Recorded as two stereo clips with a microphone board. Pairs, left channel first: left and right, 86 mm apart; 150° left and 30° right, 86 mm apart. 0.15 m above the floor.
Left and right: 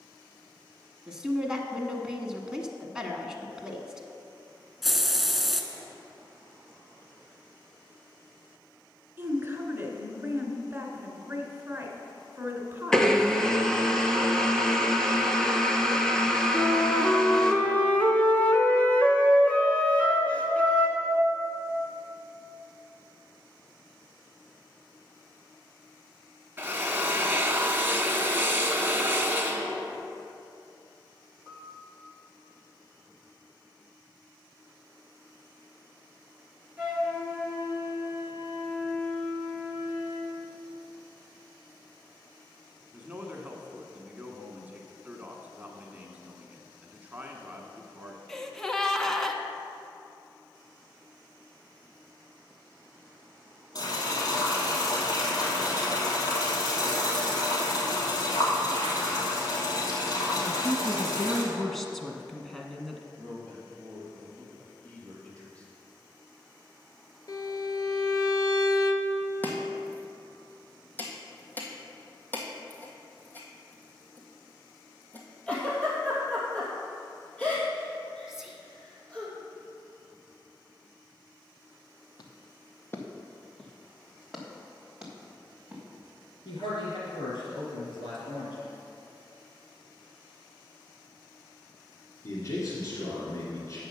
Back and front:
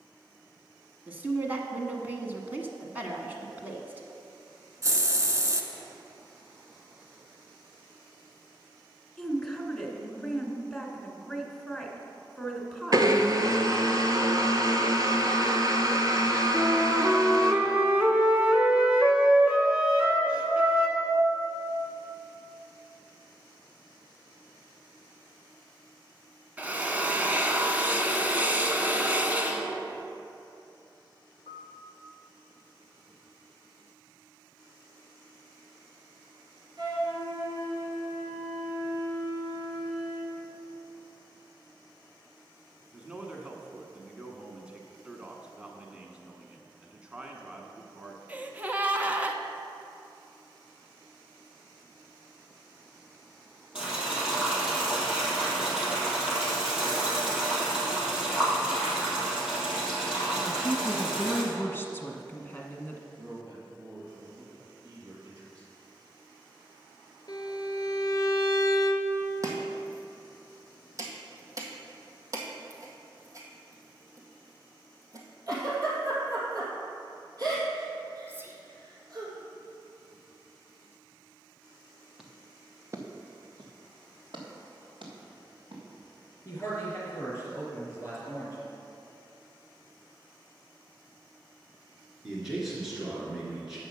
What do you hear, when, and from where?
1.1 s a woman speaking: 30° right, 1.1 m
4.8 s a hiss: 5° right, 0.7 m
9.2 s a woman speaking: 125° right, 1.2 m
12.9 s a blender: 5° left, 0.9 m
16.5 s a flute: 35° left, 1.2 m
26.6 s a drill: 75° right, 0.7 m
31.4 s a piano: 20° right, 2 m
36.8 s a flute: 15° right, 2 m
42.9 s a man speaking: 80° right, 1.1 m
48.3 s a gasp: 10° left, 0.7 m
53.8 s boiling: 50° left, 3 m
60.4 s a woman speaking: 170° left, 1.1 m
63.1 s a man speaking: 15° left, 3.5 m
67.3 s a violin: 115° left, 0.7 m
69.4 s chopping: 20° left, 1.6 m
75.5 s a giggle: 15° left, 3 m
78.3 s whispering: 20° right, 1.8 m
82.2 s footsteps: 55° left, 1.4 m; by 85.8 s 15° right, 4 m
86.5 s a man speaking: 90° left, 3.5 m
92.2 s a man speaking: 50° left, 2.5 m